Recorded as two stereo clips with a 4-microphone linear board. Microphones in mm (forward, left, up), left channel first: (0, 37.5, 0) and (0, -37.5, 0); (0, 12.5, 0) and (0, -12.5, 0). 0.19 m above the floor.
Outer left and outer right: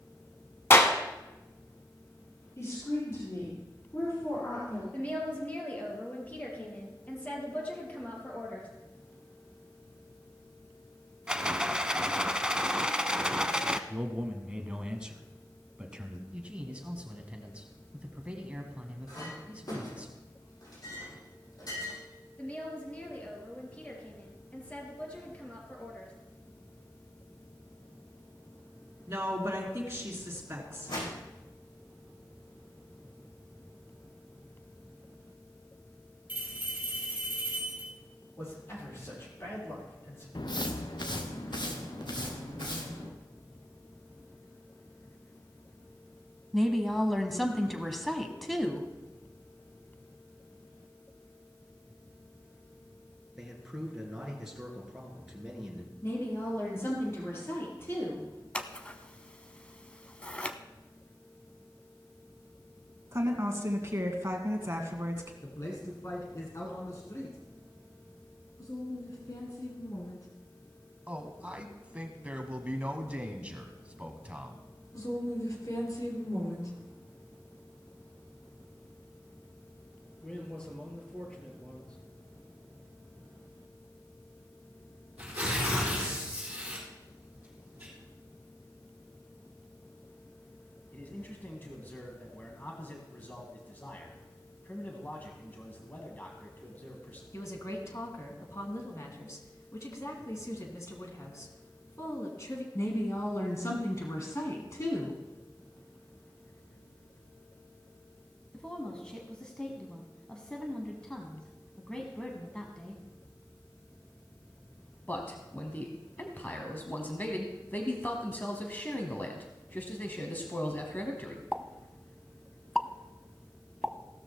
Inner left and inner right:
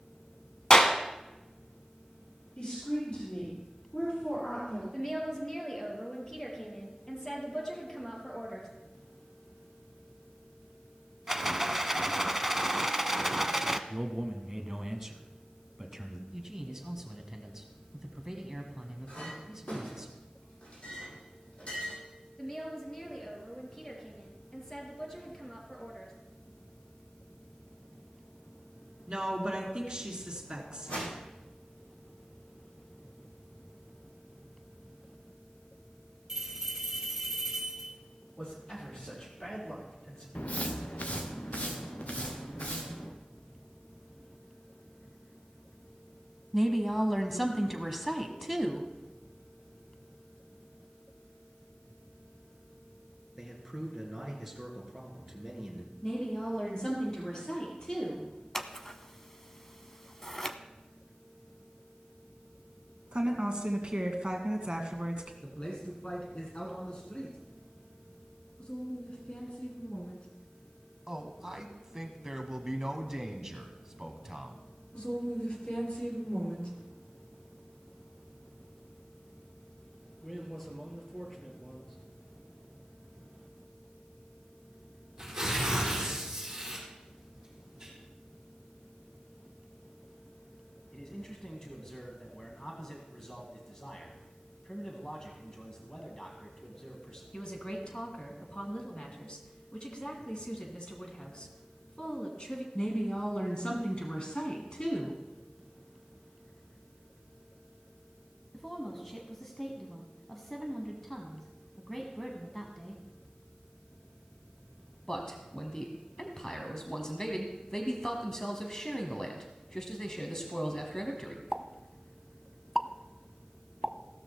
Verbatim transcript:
He screamed to me, "Wherefore art thou?" The meal was nearly over when Peter came in and said the butcher had come out for orders. The old woman made no answer, but turned. Eugene is also in attendance, with a pervading air upon him of his presence. The meal was nearly over when Peter came in and said the butcher had come out for orders. No, but I think she suspects. Was ever such bad luck as... Maybe I'll learn something to recite, too. They had proved a knotty historical problem to many in the... Maybe I'll learn something to recite, too. Clement Austin appeared five minutes afterwards. The place to fight is out on the street. It was only the fancy of the moment. Oh, I think there will be no danger, spoke Tom. It was only the fancy of the moment. William was among the fortunate ones. It is interesting to observe that where an opposite result is desired, primitive logic enjoins the weather doctor to observe pers- He was a great talker upon little matters, which exactly suited Mister Woodhouse. Full of trivia. Maybe I'll learn something to recite, too. The foremost ship was a state duel of seven hundred tons, a great burden of that day. But when the Empire was once invaded, they bethought themselves of sharing the land, just as they shared the spoils after a victory.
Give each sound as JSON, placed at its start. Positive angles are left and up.
{"t": 0.7, "sound": "a clap", "side_deg": 35, "distance_m": 1.0}
{"t": 2.6, "sound": "a woman speaking", "side_deg": 40, "distance_m": 5.5}
{"t": 4.9, "sound": "a woman speaking", "side_deg": 25, "distance_m": 3.5}
{"t": 11.3, "sound": "a rattle", "side_deg": -10, "distance_m": 0.6}
{"t": 13.9, "sound": "a man speaking", "side_deg": -10, "distance_m": 1.2}
{"t": 16.3, "sound": "a man speaking", "side_deg": -15, "distance_m": 1.5}
{"t": 19.1, "sound": "a clink", "side_deg": 60, "distance_m": 6.5}
{"t": 22.4, "sound": "a woman speaking", "side_deg": 20, "distance_m": 3.5}
{"t": 29.1, "sound": "a woman speaking", "side_deg": -35, "distance_m": 2.5}
{"t": 30.9, "sound": "a whoosh", "side_deg": 70, "distance_m": 4.0}
{"t": 36.3, "sound": "a bell", "side_deg": -20, "distance_m": 4.5}
{"t": 38.4, "sound": "a man speaking", "side_deg": 35, "distance_m": 5.5}
{"t": 40.4, "sound": "footsteps", "side_deg": 75, "distance_m": 0.9}
{"t": 46.5, "sound": "a woman speaking", "side_deg": 0, "distance_m": 1.0}
{"t": 53.4, "sound": "a man speaking", "side_deg": -10, "distance_m": 3.0}
{"t": 56.0, "sound": "a woman speaking", "side_deg": 35, "distance_m": 4.5}
{"t": 58.5, "sound": "scissors", "side_deg": 15, "distance_m": 0.6}
{"t": 63.1, "sound": "a woman speaking", "side_deg": -40, "distance_m": 1.7}
{"t": 65.4, "sound": "a man speaking", "side_deg": 45, "distance_m": 1.8}
{"t": 68.6, "sound": "a woman speaking", "side_deg": 55, "distance_m": 1.8}
{"t": 71.1, "sound": "a man speaking", "side_deg": -20, "distance_m": 1.2}
{"t": 74.9, "sound": "a woman speaking", "side_deg": 50, "distance_m": 4.5}
{"t": 80.2, "sound": "a man speaking", "side_deg": 15, "distance_m": 3.0}
{"t": 85.2, "sound": "tearing paper", "side_deg": -20, "distance_m": 4.5}
{"t": 90.9, "sound": "a man speaking", "side_deg": 25, "distance_m": 1.6}
{"t": 97.3, "sound": "a woman speaking", "side_deg": 45, "distance_m": 2.0}
{"t": 102.8, "sound": "a woman speaking", "side_deg": 45, "distance_m": 1.5}
{"t": 108.5, "sound": "a woman speaking", "side_deg": 10, "distance_m": 1.2}
{"t": 115.1, "sound": "a man speaking", "side_deg": 25, "distance_m": 1.1}
{"t": 121.5, "sound": "a pop", "side_deg": 0, "distance_m": 0.6}